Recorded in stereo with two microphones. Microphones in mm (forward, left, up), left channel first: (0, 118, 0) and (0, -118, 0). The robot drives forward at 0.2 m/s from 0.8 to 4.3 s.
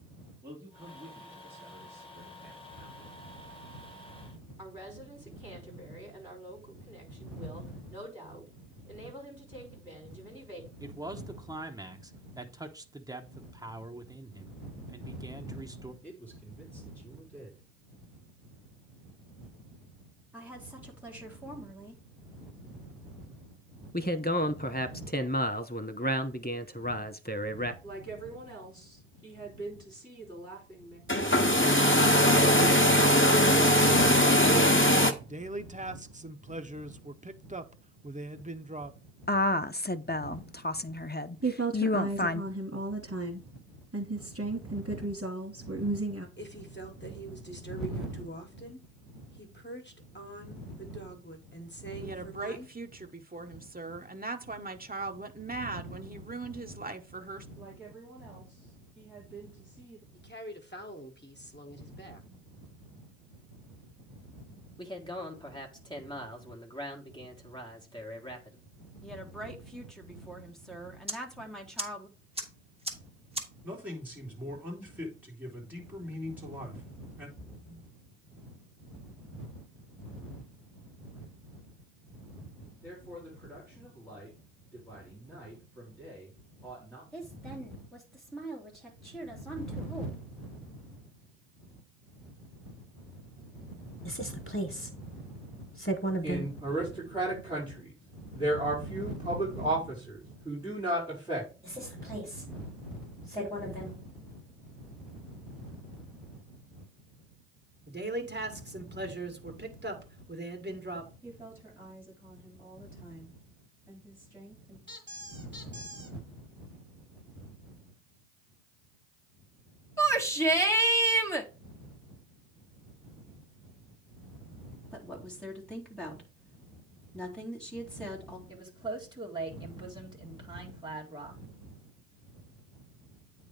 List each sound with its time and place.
0.4 s a man speaking: 10° right (ahead or behind), 3 m
4.6 s a woman speaking: 10° right (ahead or behind), 5.5 m
10.8 s a man speaking: 15° right (ahead or behind), 1.0 m
16.0 s a man speaking: 5° left (ahead or behind), 3.5 m
20.3 s a woman speaking: 5° right (ahead or behind), 2 m
23.9 s a man speaking: 40° left (ahead or behind), 0.8 m
27.8 s a woman speaking: 20° left (ahead or behind), 4.5 m
31.1 s a hair dryer: 55° left (ahead or behind), 0.8 m
35.2 s a man speaking: 30° right (ahead or behind), 0.7 m
39.3 s a woman speaking: 45° left (ahead or behind), 0.5 m
41.4 s a woman speaking: 85° right, 1.4 m
46.4 s a woman speaking: 50° left (ahead or behind), 1.3 m
52.0 s a woman speaking: 40° right (ahead or behind), 0.8 m
57.6 s a woman speaking: 5° right (ahead or behind), 2.5 m
60.1 s a woman speaking: 50° left (ahead or behind), 1.3 m
64.8 s a man speaking: 20° left (ahead or behind), 1.8 m
69.0 s a woman speaking: centre (ahead or behind), 1.3 m
71.1 s ticking: 25° right (ahead or behind), 1.5 m
73.6 s a man speaking: 10° right (ahead or behind), 4 m
77.4 s a splash: 35° left (ahead or behind), 2.5 m
82.8 s a man speaking: 10° left (ahead or behind), 3.5 m
87.1 s a woman speaking: centre (ahead or behind), 3.5 m
94.0 s a woman speaking: 65° left (ahead or behind), 1.0 m
96.2 s a man speaking: 10° right (ahead or behind), 5.5 m
101.6 s a woman speaking: 15° left (ahead or behind), 4 m
107.9 s a man speaking: 50° right (ahead or behind), 1.8 m
111.2 s a woman speaking: 5° right (ahead or behind), 7 m
114.9 s a squeak: 55° right (ahead or behind), 2 m
120.0 s a shout: 10° left (ahead or behind), 1.2 m
124.9 s a woman speaking: 5° left (ahead or behind), 2.5 m
128.5 s a woman speaking: 20° right (ahead or behind), 2 m